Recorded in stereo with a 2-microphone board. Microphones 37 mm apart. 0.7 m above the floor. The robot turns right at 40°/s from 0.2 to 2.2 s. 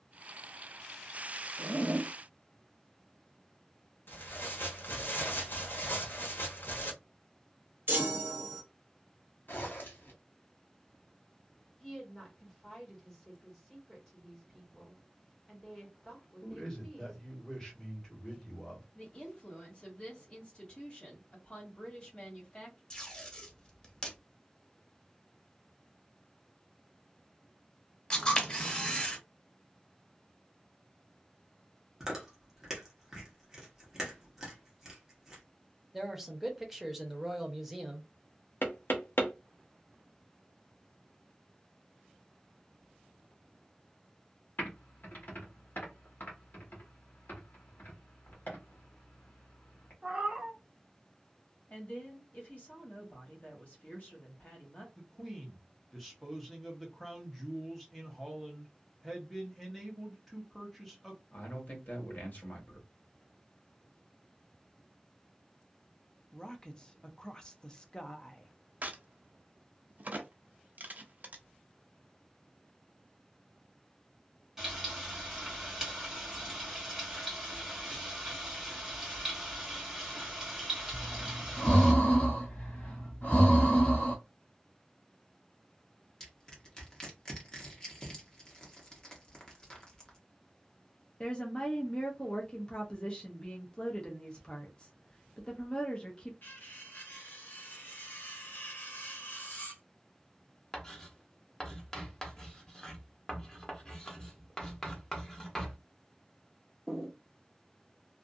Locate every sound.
1.6 s a zipper: 75° right (ahead or behind), 1.0 m; by 2.1 s 60° right (ahead or behind), 1.0 m
4.1 s tearing paper: 65° left (ahead or behind), 0.8 m
7.9 s a chime: 70° right (ahead or behind), 1.1 m
9.5 s a zipper: 65° left (ahead or behind), 0.8 m
11.8 s a woman speaking: 15° left (ahead or behind), 1.6 m
16.4 s a man speaking: 20° left (ahead or behind), 1.5 m
18.9 s a woman speaking: 25° left (ahead or behind), 1.7 m
22.9 s tape being pulled: 20° left (ahead or behind), 0.8 m
28.1 s a camera shutter: 25° left (ahead or behind), 0.9 m
32.0 s chewing: 10° right (ahead or behind), 1.0 m
35.9 s a man speaking: 5° right (ahead or behind), 0.8 m
38.6 s knocking: 70° left (ahead or behind), 0.6 m
44.6 s typing on a keyboard: 60° left (ahead or behind), 1.2 m
50.0 s a cat meowing: 25° right (ahead or behind), 0.7 m
51.7 s a woman speaking: 45° left (ahead or behind), 1.3 m
55.0 s a man speaking: 5° left (ahead or behind), 0.8 m
61.3 s a man speaking: 50° left (ahead or behind), 1.2 m
66.3 s a woman speaking: 20° left (ahead or behind), 0.5 m
68.8 s a crack: 45° right (ahead or behind), 0.5 m
74.6 s frying: 10° right (ahead or behind), 1.5 m
80.9 s breathing: 40° left (ahead or behind), 0.9 m
86.2 s crushing: 20° left (ahead or behind), 1.0 m
91.2 s a woman speaking: 25° left (ahead or behind), 0.7 m
96.4 s cutlery clinking: 60° left (ahead or behind), 0.9 m
100.7 s writing: 15° left (ahead or behind), 0.9 m
106.9 s footsteps: 5° left (ahead or behind), 0.7 m